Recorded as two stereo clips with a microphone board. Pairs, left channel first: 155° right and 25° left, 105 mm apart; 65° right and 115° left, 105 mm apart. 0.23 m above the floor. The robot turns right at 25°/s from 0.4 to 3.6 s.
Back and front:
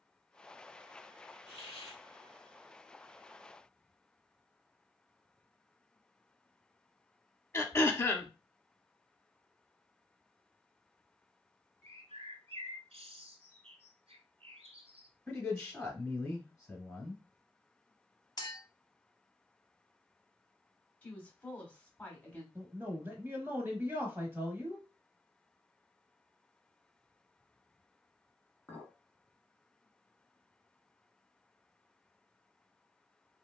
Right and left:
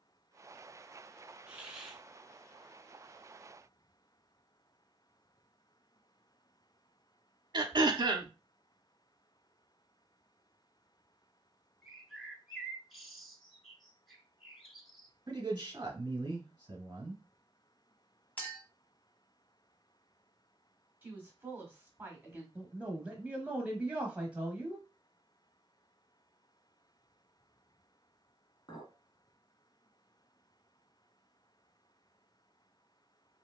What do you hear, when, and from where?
1.5 s a hiss: 170° right, 0.9 m; by 2.0 s 160° right, 0.9 m
7.5 s throat clearing: 145° left, 0.6 m
11.8 s a bird: 25° left, 0.8 m
15.3 s a man speaking: 120° left, 1.2 m
18.4 s a clink: 135° right, 1.1 m
21.0 s a woman speaking: 150° left, 1.1 m
22.6 s a woman speaking: 55° left, 1.0 m
28.7 s a clink: 90° right, 1.4 m